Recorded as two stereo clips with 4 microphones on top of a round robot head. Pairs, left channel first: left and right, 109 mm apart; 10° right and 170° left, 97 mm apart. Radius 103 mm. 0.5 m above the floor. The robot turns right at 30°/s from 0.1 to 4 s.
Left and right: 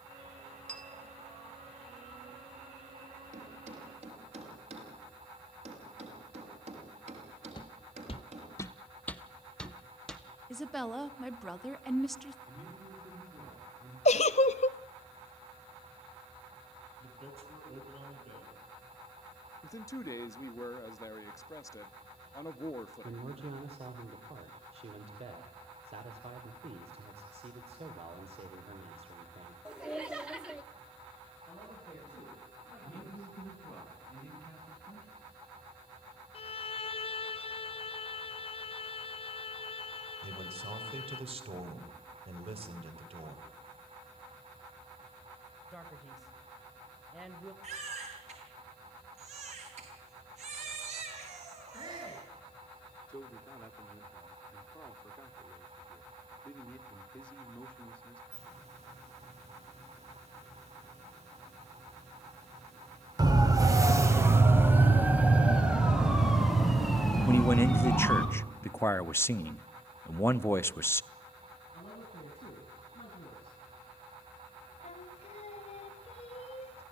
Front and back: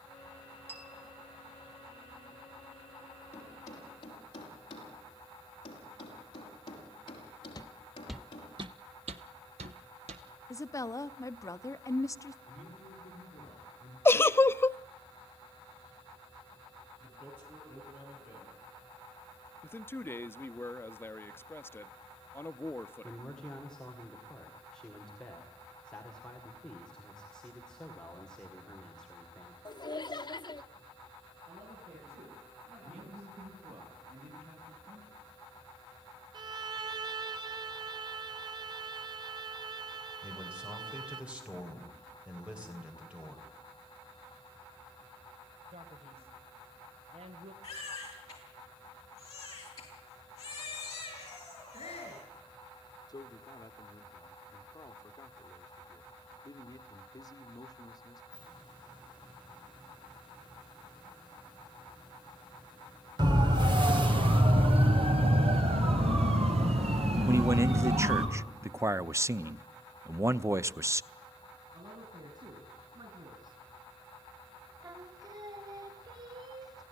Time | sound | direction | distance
0.7 | a bell | 170° left | 4 m
3.3 | a thud | 80° right | 5.5 m
7.5 | footsteps | 30° left | 0.7 m
10.5 | a woman speaking | 5° left | 1.0 m
12.5 | a man speaking | 55° right | 7 m
14.1 | a giggle | 55° left | 0.6 m
17.0 | a man speaking | 115° right | 6.5 m
19.6 | a man speaking | 45° left | 0.8 m
23.0 | a man speaking | 95° right | 2.5 m
29.6 | laughter | 10° right | 1.4 m
31.5 | a man speaking | 170° right | 10 m
32.8 | a man speaking | 165° left | 7 m
36.3 | a violin | 125° left | 1.3 m
40.2 | a man speaking | 110° right | 3.5 m
45.7 | a man speaking | straight behind | 2.5 m
47.6 | a baby crying | 65° right | 8.5 m
51.7 | a shout | 35° right | 7.5 m
53.1 | a man speaking | 15° left | 1.2 m
58.3 | a hiss | 110° right | 7.5 m
63.2 | a siren | 140° right | 3 m
67.3 | a man speaking | 140° left | 0.8 m
71.7 | a man speaking | 130° left | 5 m
74.8 | singing | 120° left | 1.6 m